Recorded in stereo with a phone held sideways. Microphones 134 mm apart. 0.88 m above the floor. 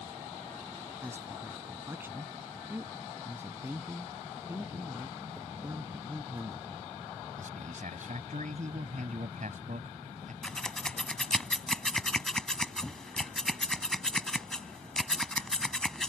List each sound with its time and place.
1.0 s a man speaking: 15° right (ahead or behind)
7.4 s a man speaking: 65° right (ahead or behind)
10.4 s scissors: 5° left (ahead or behind)